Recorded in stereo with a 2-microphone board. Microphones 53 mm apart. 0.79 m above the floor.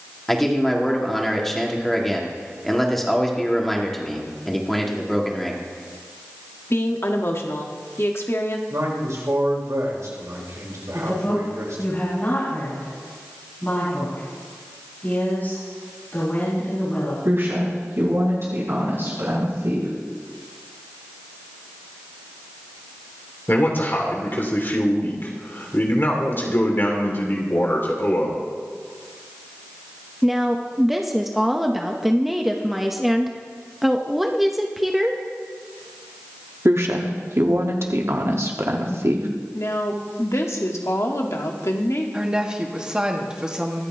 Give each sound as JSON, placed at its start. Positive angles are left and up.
{"t": 0.3, "sound": "a man speaking", "side_deg": 5, "distance_m": 1.9}
{"t": 6.7, "sound": "a woman speaking", "side_deg": 50, "distance_m": 1.5}
{"t": 8.7, "sound": "a man speaking", "side_deg": -75, "distance_m": 4.0}
{"t": 10.9, "sound": "a woman speaking", "side_deg": 40, "distance_m": 6.0}
{"t": 17.2, "sound": "a woman speaking", "side_deg": -50, "distance_m": 5.0}
{"t": 23.5, "sound": "a man speaking", "side_deg": 45, "distance_m": 2.5}
{"t": 30.2, "sound": "a woman speaking", "side_deg": -5, "distance_m": 0.9}
{"t": 36.6, "sound": "a woman speaking", "side_deg": -55, "distance_m": 1.6}
{"t": 39.5, "sound": "a woman speaking", "side_deg": 65, "distance_m": 1.4}
{"t": 42.1, "sound": "a woman speaking", "side_deg": -15, "distance_m": 1.6}